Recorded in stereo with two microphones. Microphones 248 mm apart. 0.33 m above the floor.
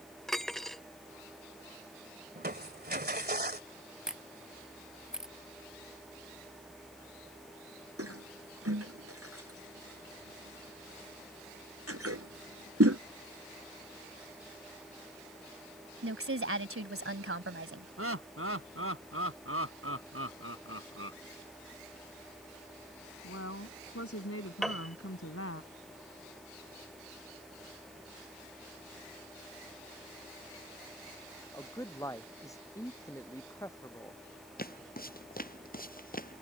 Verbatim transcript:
Noakes's attitude was uncompromising. Well, plus his native mom, come to that. A good life is infinitely preferable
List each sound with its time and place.
0.3 s cutlery clinking: centre (ahead or behind)
2.4 s crushing: 40° right (ahead or behind)
4.1 s a camera shutter: 5° right (ahead or behind)
8.0 s a toilet flushing: 70° right (ahead or behind)
16.0 s a woman speaking: 60° right (ahead or behind)
18.0 s laughter: 65° right (ahead or behind)
23.2 s a woman speaking: 70° left (ahead or behind)
24.6 s a piano: centre (ahead or behind)
31.5 s a man speaking: 10° left (ahead or behind)
34.6 s footsteps: 35° left (ahead or behind)